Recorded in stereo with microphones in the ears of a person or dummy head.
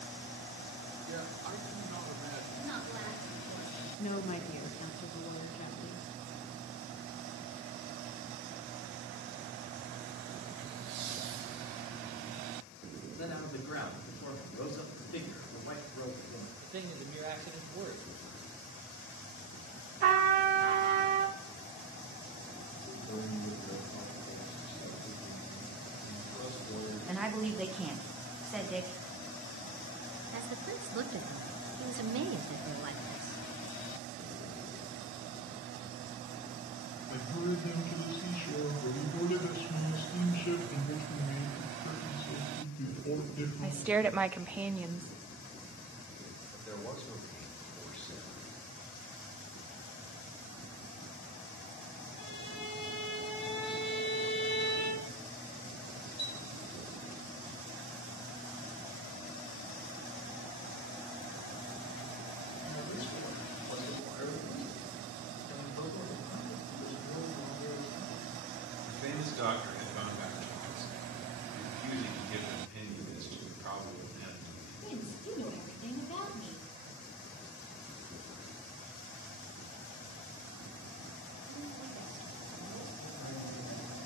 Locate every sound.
1.1 s a man speaking: 80° right, 4 m
2.6 s a woman speaking: 85° right, 5.5 m
4.0 s a woman speaking: 40° left (ahead or behind), 1.7 m
10.6 s laughter: 75° right (ahead or behind), 4 m
13.2 s a man speaking: 85° left, 4 m
16.6 s a man speaking: 50° right (ahead or behind), 1.8 m
20.0 s a trumpet: 55° right (ahead or behind), 2 m
22.8 s a man speaking: 50° left (ahead or behind), 5 m
27.1 s a woman speaking: 5° right (ahead or behind), 1.9 m
30.3 s a woman speaking: 70° right (ahead or behind), 1.1 m
37.1 s a man speaking: 50° left (ahead or behind), 2 m
43.6 s a woman speaking: 10° right (ahead or behind), 0.5 m
46.5 s a man speaking: 5° left (ahead or behind), 3.5 m
52.2 s a violin: 30° left (ahead or behind), 3.5 m
56.2 s a chime: 25° left (ahead or behind), 1.7 m
62.6 s a man speaking: 80° left, 5 m
68.8 s a man speaking: 70° right (ahead or behind), 5 m
74.8 s a woman speaking: 35° left (ahead or behind), 3 m
81.5 s a woman speaking: 75° right (ahead or behind), 4 m
83.0 s a man speaking: 75° left (ahead or behind), 6.5 m